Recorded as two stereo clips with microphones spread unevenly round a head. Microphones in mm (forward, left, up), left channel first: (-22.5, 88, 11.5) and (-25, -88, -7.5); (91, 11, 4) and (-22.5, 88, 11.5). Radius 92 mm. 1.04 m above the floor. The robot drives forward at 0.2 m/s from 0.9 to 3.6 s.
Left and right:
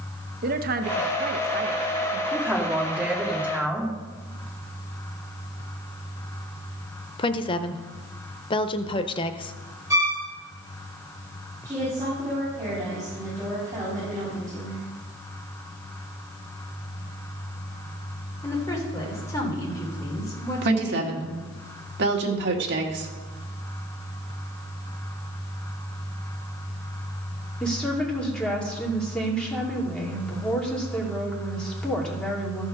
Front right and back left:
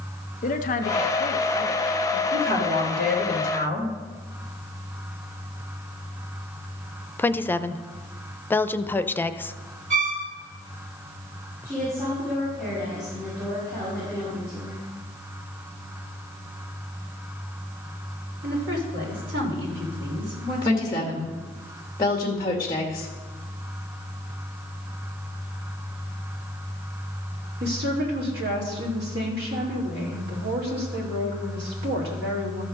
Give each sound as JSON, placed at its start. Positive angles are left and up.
{"t": 0.4, "sound": "a woman speaking", "azimuth_deg": -60, "distance_m": 0.9}
{"t": 2.3, "sound": "a woman speaking", "azimuth_deg": -170, "distance_m": 2.5}
{"t": 7.2, "sound": "a woman speaking", "azimuth_deg": 30, "distance_m": 0.6}
{"t": 9.9, "sound": "a violin", "azimuth_deg": -165, "distance_m": 6.0}
{"t": 11.7, "sound": "a woman speaking", "azimuth_deg": -160, "distance_m": 5.5}
{"t": 18.4, "sound": "a woman speaking", "azimuth_deg": 160, "distance_m": 3.5}
{"t": 20.6, "sound": "a woman speaking", "azimuth_deg": -105, "distance_m": 1.9}
{"t": 27.6, "sound": "a woman speaking", "azimuth_deg": 175, "distance_m": 2.5}